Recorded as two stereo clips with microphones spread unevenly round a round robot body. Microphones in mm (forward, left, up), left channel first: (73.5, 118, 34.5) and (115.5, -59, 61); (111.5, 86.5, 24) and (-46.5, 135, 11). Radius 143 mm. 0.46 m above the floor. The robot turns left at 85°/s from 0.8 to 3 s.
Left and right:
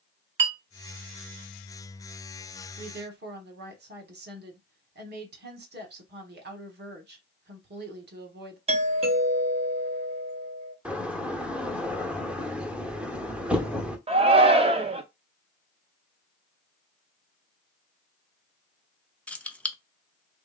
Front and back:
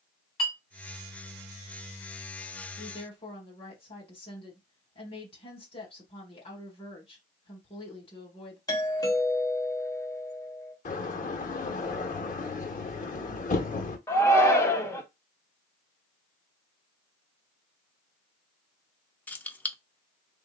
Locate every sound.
0.4 s a clink: 85° right, 0.7 m
2.8 s a woman speaking: 55° right, 1.3 m; by 8.6 s 75° right, 1.3 m
8.7 s a doorbell: 65° right, 1.6 m
10.8 s a door slam: 15° left, 0.9 m
14.1 s a shout: 80° right, 0.7 m
19.3 s keys jangling: 60° left, 0.6 m